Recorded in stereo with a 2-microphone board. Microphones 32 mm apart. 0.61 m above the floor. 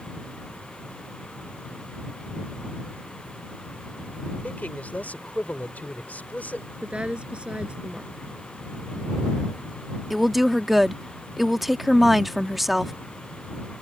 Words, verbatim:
Picking is thus equivalent to an explicit... But that is besides the mark. It will do her good. It will take her mind from herself.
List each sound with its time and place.
4.4 s a man speaking: 70° left (ahead or behind)
6.8 s a woman speaking: 35° right (ahead or behind)
10.1 s a woman speaking: 10° right (ahead or behind)